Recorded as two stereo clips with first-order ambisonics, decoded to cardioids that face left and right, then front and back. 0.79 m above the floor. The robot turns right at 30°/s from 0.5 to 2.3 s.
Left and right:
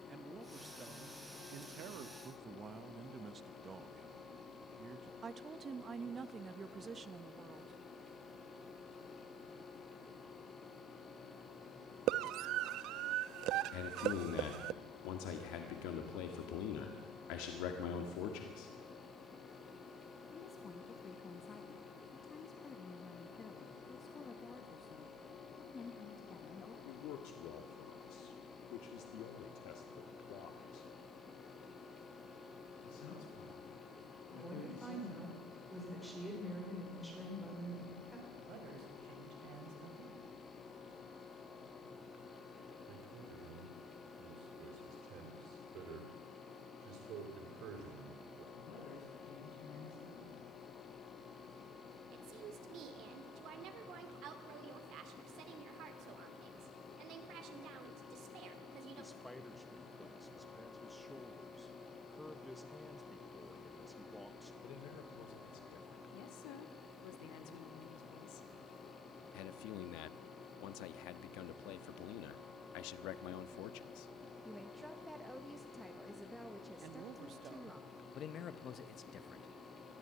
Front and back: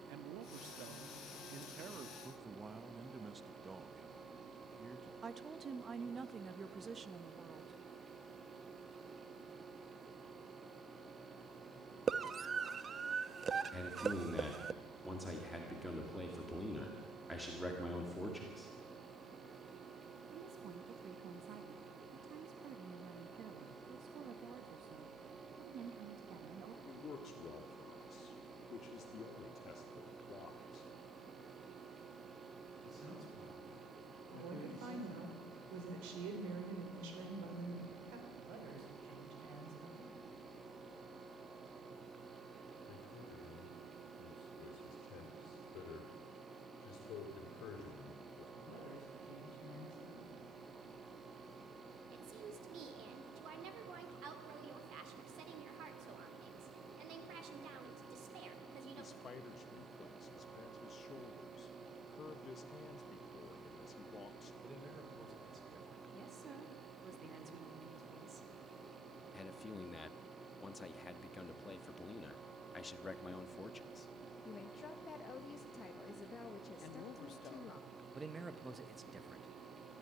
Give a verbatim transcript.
And Wolverstone, in terror of both the wild and domestic dog, appeared to... I told him I knew nothing of your position in the world. I had a feeling that once I had begun to play for Polina, I should wreck my own fortunes. It works well for us, which is the only test that applies. Sounds fun. I know was that she had married an Englishman by the name of letters changed hands. Spider's reflexes past his shoulders, curved his hands before him as he walked. But in their closets. Yes, sir, was the answer to Polina's face. I had a feeling that once I had begun to play for Polina, I should wreck my own fortunes. You may drop that odious title, Isabel, which has stuck to too long. But in Mariposa, it's different.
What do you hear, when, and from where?
0.1 s a man speaking: 170° right, 1.0 m; by 2.1 s 120° right, 1.0 m
2.2 s a man speaking: 125° right, 0.5 m
5.2 s a woman speaking: 135° right, 0.6 m
12.1 s a scream: 115° right, 0.6 m
13.7 s a man speaking: 90° left, 2.0 m
20.3 s a woman speaking: 150° left, 1.2 m
26.9 s a man speaking: 65° left, 1.5 m
32.8 s a man speaking: 105° left, 8 m
34.3 s a woman speaking: 175° left, 3.5 m
38.4 s a man speaking: 135° right, 5.5 m
42.9 s a man speaking: 45° right, 3 m
48.5 s a man speaking: 115° left, 8 m
52.1 s a woman speaking: 135° right, 2.5 m
59.0 s a man speaking: 15° left, 0.7 m
64.6 s a man speaking: 110° left, 3 m
66.1 s a woman speaking: 110° left, 1.9 m
69.3 s a man speaking: 75° left, 0.9 m
74.5 s a woman speaking: 5° left, 0.9 m
76.8 s a man speaking: 45° right, 1.1 m
78.1 s a man speaking: 110° left, 0.7 m